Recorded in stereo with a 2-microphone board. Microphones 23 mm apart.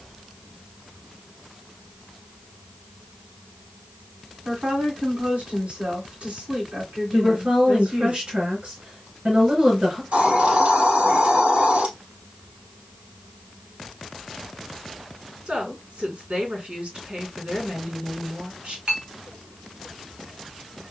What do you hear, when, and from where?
4.5 s a woman speaking: 65° right (ahead or behind), 3 m
7.1 s a woman speaking: 60° right (ahead or behind), 3 m
10.1 s a hiss: 85° right, 2.5 m
15.5 s a woman speaking: 55° right (ahead or behind), 3.5 m
18.9 s a clink: 50° right (ahead or behind), 1.6 m